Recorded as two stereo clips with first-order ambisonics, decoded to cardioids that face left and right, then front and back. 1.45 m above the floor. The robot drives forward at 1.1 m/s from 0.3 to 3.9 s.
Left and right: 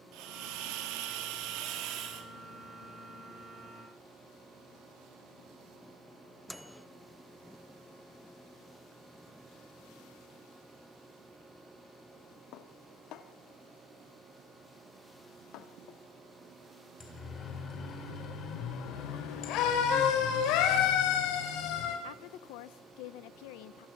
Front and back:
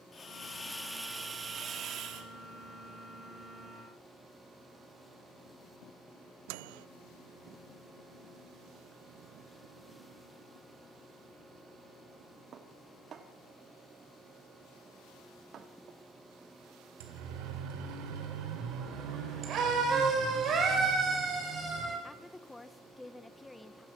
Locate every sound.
0.1 s a hiss: 70° right, 1.9 m; by 2.3 s 130° right, 2.5 m
6.5 s a microwave: 175° right, 0.5 m
12.5 s dishes clattering: 120° left, 1.5 m
17.0 s a siren: 170° left, 4.5 m; by 21.9 s 105° left, 7.5 m
22.0 s a woman speaking: 85° left, 0.9 m